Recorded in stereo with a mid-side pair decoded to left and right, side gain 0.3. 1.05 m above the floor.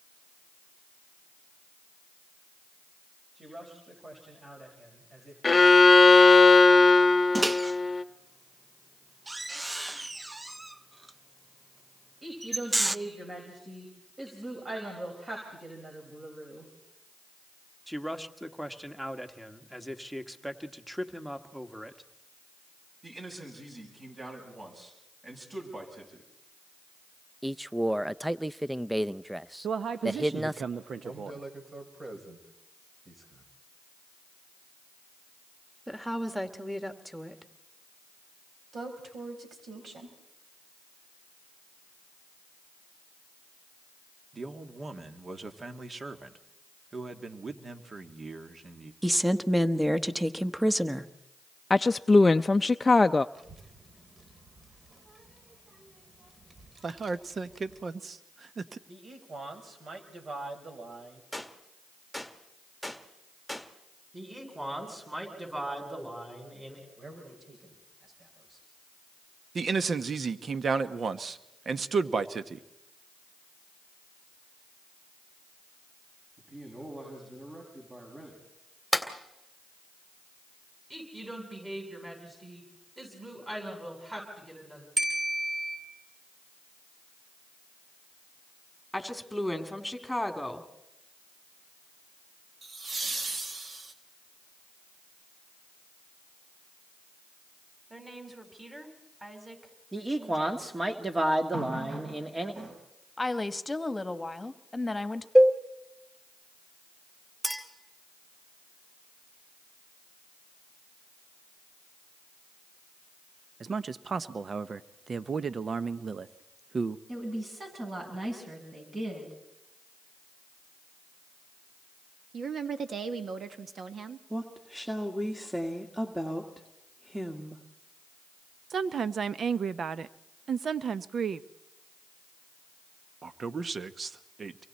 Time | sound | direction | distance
3.4 | a man speaking | 30° right | 5 m
5.4 | a violin | 35° left | 0.9 m
7.3 | a microwave | 20° right | 0.6 m
12.2 | a woman speaking | 40° right | 5.5 m
17.9 | a man speaking | 10° right | 1.7 m
23.0 | a man speaking | 40° right | 8.5 m
27.4 | a man speaking | 10° right | 0.5 m
29.6 | a man speaking | 70° right | 0.8 m
31.0 | a man speaking | 45° right | 5.5 m
35.9 | a woman speaking | 5° right | 2 m
38.7 | a woman speaking | 70° right | 5 m
44.3 | a man speaking | 45° right | 1.9 m
49.0 | a woman speaking | 10° right | 1.3 m
51.7 | a woman speaking | 25° left | 0.5 m
53.4 | a child speaking | 45° right | 2.5 m
56.8 | a man speaking | 55° right | 1.1 m
58.9 | a man speaking | 60° right | 5 m
61.3 | a gunshot | straight ahead | 1.8 m
64.1 | a man speaking | 20° right | 9 m
67.0 | a man speaking | 60° right | 6 m
69.5 | a man speaking | 60° right | 1.2 m
76.4 | a man speaking | 35° right | 7 m
78.9 | a clap | straight ahead | 2.5 m
80.9 | a woman speaking | 25° right | 9.5 m
85.0 | a bell | 35° right | 8.5 m
88.9 | a woman speaking | 5° left | 3 m
92.6 | laughter | 55° right | 2 m
97.9 | a woman speaking | 20° right | 5.5 m
99.9 | a man speaking | 30° right | 1.7 m
101.5 | a running tap | 45° right | 5.5 m
103.2 | a woman speaking | 20° left | 1.5 m
105.3 | a cowbell | 5° right | 2 m
107.4 | a clink | 25° right | 3 m
113.6 | a man speaking | 55° right | 0.7 m
117.1 | a woman speaking | 45° right | 9 m
122.3 | a woman speaking | 65° right | 1.5 m
124.3 | a woman speaking | 15° right | 2 m
128.7 | a woman speaking | 65° right | 0.8 m
133.2 | a man speaking | 55° right | 1.0 m